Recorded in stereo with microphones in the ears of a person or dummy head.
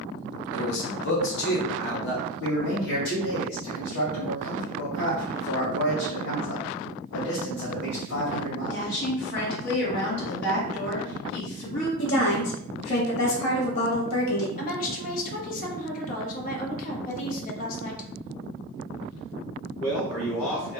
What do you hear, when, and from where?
0.5 s a man speaking: 65° left (ahead or behind), 0.7 m
2.4 s a man speaking: 75° left (ahead or behind), 0.7 m
8.7 s a woman speaking: 70° left (ahead or behind), 1.3 m
12.0 s a woman speaking: 60° left (ahead or behind), 1.0 m
14.6 s a woman speaking: 45° left (ahead or behind), 0.7 m
19.8 s a man speaking: 50° left (ahead or behind), 0.6 m